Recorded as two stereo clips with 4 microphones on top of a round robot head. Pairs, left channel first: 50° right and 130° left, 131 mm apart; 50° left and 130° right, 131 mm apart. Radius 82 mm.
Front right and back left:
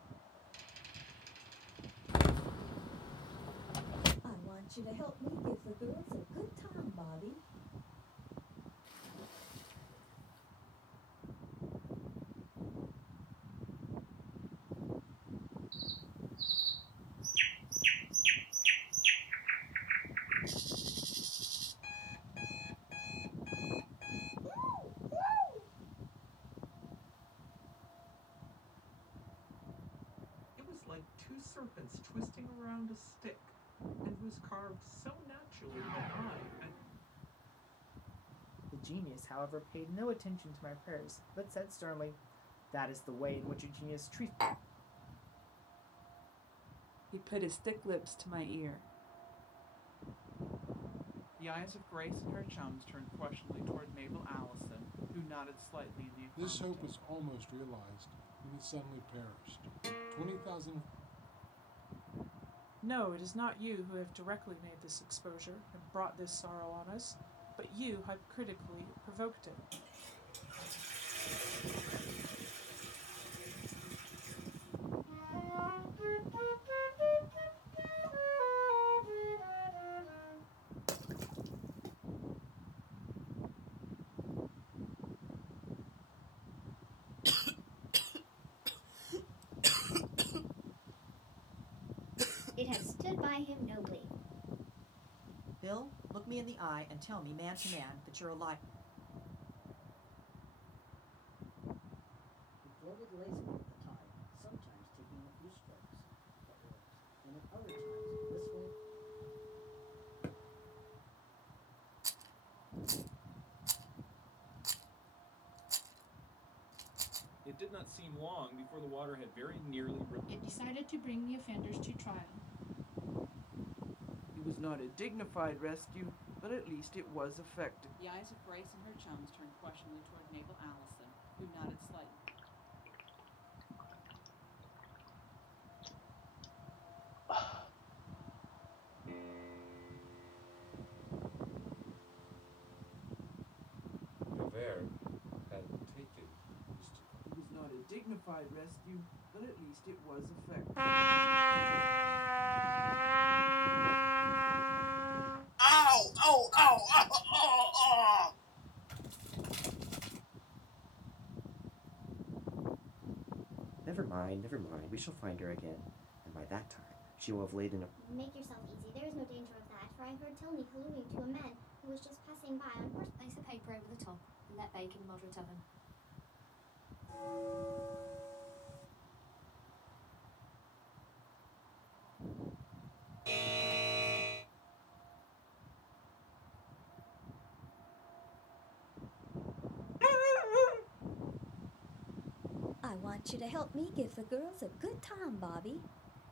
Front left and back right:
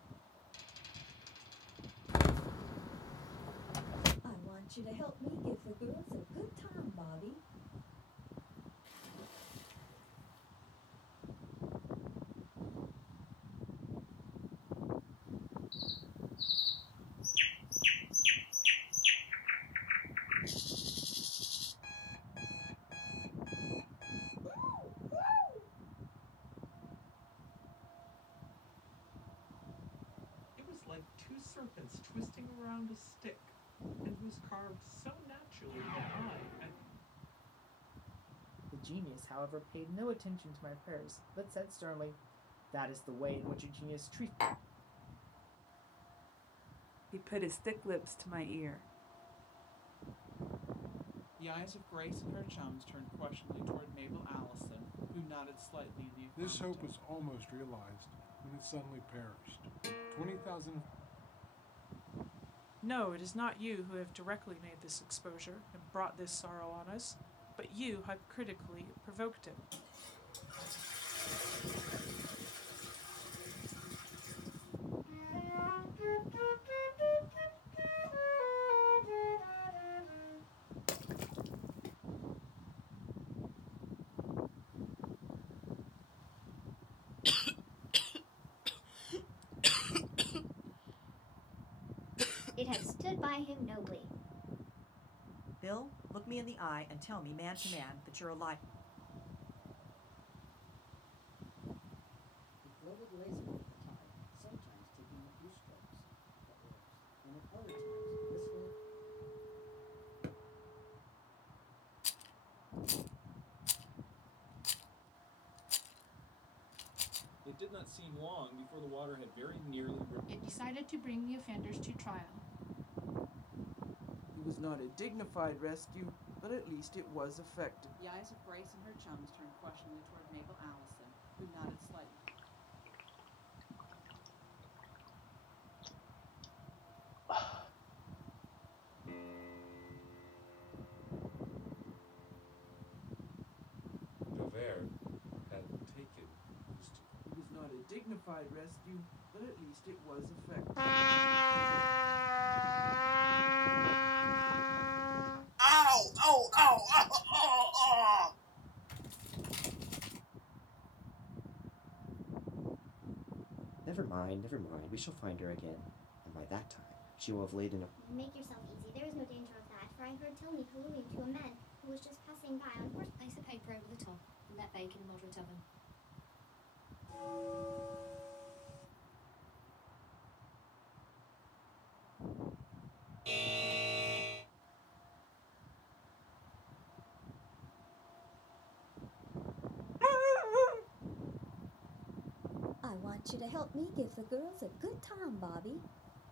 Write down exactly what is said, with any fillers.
I want you to help me give the girls a good time, Bobby. Like two serpents twisting around a stick, and was carved so naturally that I, I... The genius, however, paid no attention to my prayers, but said sternly, "That is the way in which a genius treats..." He put his thick lips to my ear. The eyes of Grace and her chums turned questioningly toward Mabel Allison, who nodded slightly in the affirmative. This hope was almost realized when it suddenly perished. Twenty thousand... No, it is not you who have directly made this exposure and brought this sorrow on us, but you hypocritically provoked it. It has stood by him nobly. Bill, look me in the eye and tell me man to man that you're alive. He floated lazily at the tide, sometimes taking a few strokes at the oars, and at other times whistling. It did not seem long before the water had very nearly ripped. It decided to bring the offenders to trial. It was not a dignified rescue, but at least it was effective. The eyes of Grace and her chums turned questioningly toward Mabel Allison, who nodded slightly. Javert had taken his ticket. It was not a dignified rescue, but at least it was effective. Ow! Ow! Ow! Ow! Ow! Ow! Never mind, never mind. We shall find her again. And by that time, she will have laid in a... Make yourself easy. There is no danger of that, for I heard Tony hallooing to a man who was just passing by on horse. Place the paper over the top and let bake in a moderate oven. I want you to help me give the girls a good time, Bobby.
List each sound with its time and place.
0.5 s a rattle: 110° left, 2 m
2.1 s a door slam: 5° right, 0.6 m
4.2 s a woman speaking: 15° left, 2.5 m
8.8 s a splash: 5° left, 1.5 m
15.7 s a bird: 95° left, 0.6 m
21.8 s an alarm clock: 10° right, 1.8 m
24.4 s a bird: 40° left, 3 m
30.6 s a woman speaking: 60° left, 3 m
35.7 s a whoosh: 75° left, 1.6 m
38.7 s a man speaking: 100° right, 0.7 m
44.4 s tapping: 75° left, 2.5 m
47.1 s a woman speaking: 165° left, 0.8 m
51.4 s a woman speaking: 25° left, 1.2 m
56.4 s a man speaking: 120° left, 0.9 m
59.8 s a guitar: 35° left, 2.5 m
62.8 s a woman speaking: 145° left, 1.0 m
69.7 s a toilet flushing: 105° left, 2 m
75.1 s a flute: 70° left, 1.8 m
80.9 s a splash: 65° left, 0.9 m
87.2 s a cough: 125° left, 0.7 m
92.6 s a woman speaking: 150° left, 2 m
95.6 s a man speaking: 110° left, 0.8 m
97.5 s whispering: 110° right, 1.5 m
102.6 s a man speaking: 40° left, 2.5 m
107.7 s a clink: straight ahead, 2.5 m
110.2 s a thud: 125° right, 0.9 m
112.0 s a rattle: 65° left, 0.6 m
117.5 s a man speaking: 155° right, 1.3 m
120.3 s a woman speaking: 45° right, 1.6 m
124.4 s a woman speaking: 20° left, 0.8 m
128.0 s a woman speaking: 80° right, 1.1 m
132.3 s a gasp: straight ahead, 0.6 m
139.1 s a piano: 90° left, 1.1 m
144.3 s a man speaking: 50° left, 3.5 m
147.3 s a woman speaking: straight ahead, 1.6 m
150.8 s a trumpet: 75° left, 0.9 m
155.6 s a shout: 85° right, 0.9 m
158.9 s tearing paper: 45° left, 3 m
163.9 s a man speaking: 65° left, 0.7 m
168.0 s a woman speaking: 60° left, 2 m
173.2 s a woman speaking: 55° left, 3.5 m
177.1 s a bell: 20° left, 1.2 m
183.2 s a buzzer: 165° right, 1.4 m
190.0 s a dog barking: 55° right, 0.8 m
192.8 s a woman speaking: 150° right, 0.8 m